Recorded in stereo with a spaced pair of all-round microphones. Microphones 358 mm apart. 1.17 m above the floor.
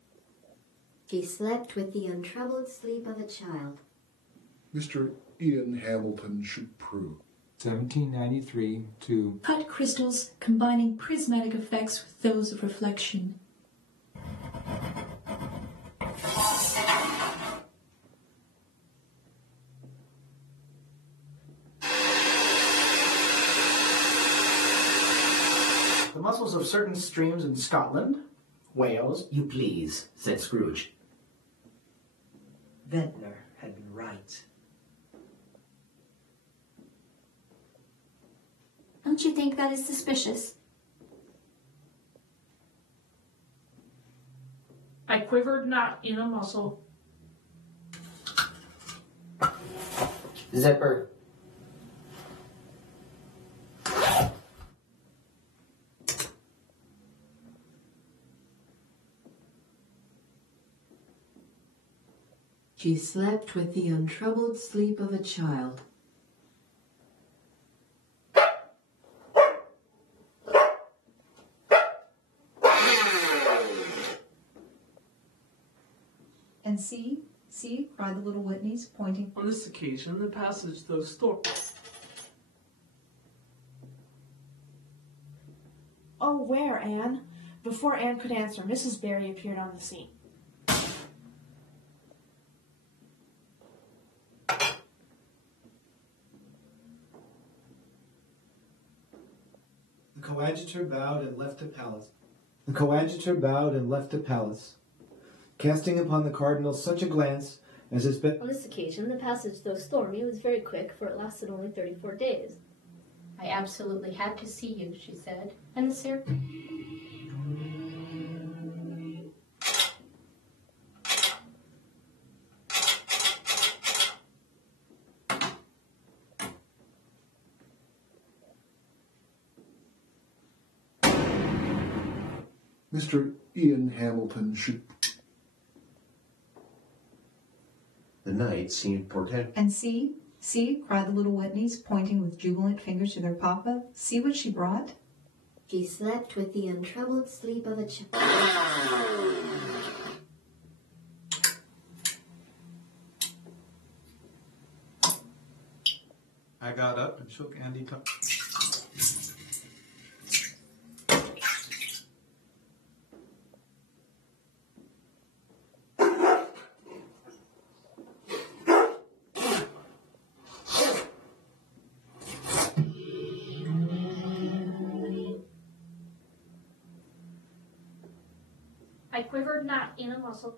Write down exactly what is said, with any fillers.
He slept with the untroubled sleep of a child. Mister Ian Hamilton should prove. seventeen ninety-three to cut crystals combining prismatic effects with those of reflection. The muscles of certain streams in Scotland, Wales... You please, said Scrooge. Ventnor had been right. Don't you think that is suspicious? I quivered not in a muscle. Zipper. She slept with the untroubled sleep of a child. And see, see, cried the little Whitneys, pointing. On this occasion, the passage, though storks. Oh, where, Anne? Before Anne could answer, Missus Barry appeared on the scene. The coadjutor bowed and left the palace. The coadjutor bowed and left the palace, casting upon the cardinal such a glance as his been. On this occasion, the passage, though stormy, was very quick, for it lasted only thirty-four days. I absolutely had to see you, she said. And the sir. Mister Ian Hamilton should... The night seemed portentous. And see, see, cried the little Whitneys, pointing with jubilant fingers to their papa. See what she brought? She slept with the untroubled sleep of a child. I got up and shook Andy Tuck. I quivered not in a muscle.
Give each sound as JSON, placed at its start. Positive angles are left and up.
{"t": 1.1, "sound": "a woman speaking", "side_deg": -5, "distance_m": 0.6}
{"t": 4.7, "sound": "a man speaking", "side_deg": -30, "distance_m": 0.5}
{"t": 7.6, "sound": "a man speaking", "side_deg": 80, "distance_m": 0.6}
{"t": 9.4, "sound": "a woman speaking", "side_deg": 40, "distance_m": 0.9}
{"t": 14.2, "sound": "writing", "side_deg": 55, "distance_m": 1.5}
{"t": 16.2, "sound": "dishes clattering", "side_deg": 80, "distance_m": 0.9}
{"t": 21.8, "sound": "a hair dryer", "side_deg": 45, "distance_m": 1.7}
{"t": 26.1, "sound": "a man speaking", "side_deg": 60, "distance_m": 1.0}
{"t": 29.3, "sound": "a man speaking", "side_deg": -50, "distance_m": 0.8}
{"t": 32.8, "sound": "a man speaking", "side_deg": 25, "distance_m": 1.7}
{"t": 39.0, "sound": "a woman speaking", "side_deg": 75, "distance_m": 0.8}
{"t": 45.1, "sound": "a woman speaking", "side_deg": 40, "distance_m": 1.4}
{"t": 47.9, "sound": "chewing", "side_deg": 70, "distance_m": 0.8}
{"t": 49.4, "sound": "a zipper", "side_deg": 0, "distance_m": 1.2}
{"t": 56.1, "sound": "a finger snap", "side_deg": 65, "distance_m": 0.7}
{"t": 62.8, "sound": "a woman speaking", "side_deg": -35, "distance_m": 1.6}
{"t": 68.4, "sound": "a dog barking", "side_deg": 15, "distance_m": 0.6}
{"t": 72.7, "sound": "a blender", "side_deg": -55, "distance_m": 0.8}
{"t": 76.6, "sound": "a woman speaking", "side_deg": -15, "distance_m": 1.1}
{"t": 79.4, "sound": "a woman speaking", "side_deg": -75, "distance_m": 0.7}
{"t": 81.4, "sound": "a dropped coin", "side_deg": 45, "distance_m": 1.2}
{"t": 86.2, "sound": "a woman speaking", "side_deg": 20, "distance_m": 0.6}
{"t": 90.7, "sound": "a gunshot", "side_deg": 40, "distance_m": 0.7}
{"t": 94.5, "sound": "a clink", "side_deg": 0, "distance_m": 0.7}
{"t": 100.2, "sound": "a man speaking", "side_deg": -45, "distance_m": 1.1}
{"t": 102.7, "sound": "a man speaking", "side_deg": -5, "distance_m": 0.6}
{"t": 108.4, "sound": "a woman speaking", "side_deg": 20, "distance_m": 0.6}
{"t": 113.4, "sound": "a woman speaking", "side_deg": 0, "distance_m": 1.6}
{"t": 116.3, "sound": "a microwave", "side_deg": -40, "distance_m": 1.5}
{"t": 119.6, "sound": "a camera shutter", "side_deg": 50, "distance_m": 1.6}
{"t": 125.3, "sound": "a cupboard door", "side_deg": -30, "distance_m": 0.5}
{"t": 131.0, "sound": "an explosion", "side_deg": 5, "distance_m": 1.7}
{"t": 132.9, "sound": "a man speaking", "side_deg": -10, "distance_m": 0.6}
{"t": 135.0, "sound": "cutlery clinking", "side_deg": 30, "distance_m": 2.0}
{"t": 138.2, "sound": "a man speaking", "side_deg": -10, "distance_m": 0.9}
{"t": 139.6, "sound": "a woman speaking", "side_deg": 35, "distance_m": 1.9}
{"t": 145.7, "sound": "a woman speaking", "side_deg": -15, "distance_m": 1.3}
{"t": 148.1, "sound": "a blender", "side_deg": 10, "distance_m": 0.8}
{"t": 151.3, "sound": "crushing", "side_deg": 15, "distance_m": 1.8}
{"t": 156.6, "sound": "a man speaking", "side_deg": 55, "distance_m": 0.6}
{"t": 158.1, "sound": "dripping", "side_deg": 25, "distance_m": 1.3}
{"t": 161.1, "sound": "a gunshot", "side_deg": 25, "distance_m": 0.6}
{"t": 166.0, "sound": "a dog barking", "side_deg": -25, "distance_m": 1.2}
{"t": 169.3, "sound": "a zipper", "side_deg": 40, "distance_m": 1.6}
{"t": 172.8, "sound": "a microwave", "side_deg": -80, "distance_m": 0.7}
{"t": 179.1, "sound": "a woman speaking", "side_deg": 30, "distance_m": 1.7}